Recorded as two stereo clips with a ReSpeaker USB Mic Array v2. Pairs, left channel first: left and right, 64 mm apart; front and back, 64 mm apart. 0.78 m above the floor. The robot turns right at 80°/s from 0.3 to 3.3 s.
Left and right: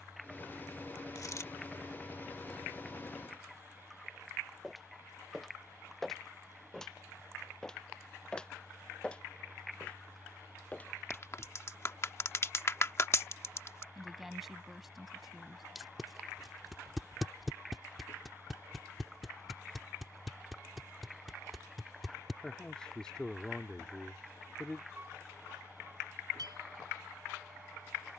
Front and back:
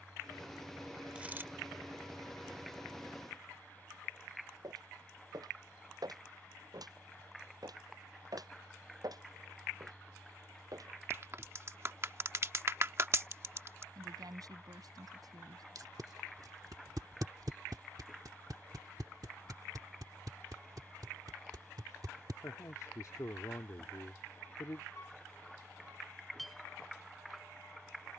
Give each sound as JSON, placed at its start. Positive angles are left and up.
{"t": 1.1, "sound": "a dropped coin", "azimuth_deg": 105}
{"t": 4.6, "sound": "footsteps", "azimuth_deg": -175}
{"t": 11.1, "sound": "a crack", "azimuth_deg": 135}
{"t": 13.9, "sound": "a woman speaking", "azimuth_deg": -175}
{"t": 15.8, "sound": "tape being pulled", "azimuth_deg": -175}
{"t": 22.4, "sound": "a man speaking", "azimuth_deg": 15}
{"t": 24.9, "sound": "a piano", "azimuth_deg": -35}
{"t": 26.4, "sound": "a clink", "azimuth_deg": -90}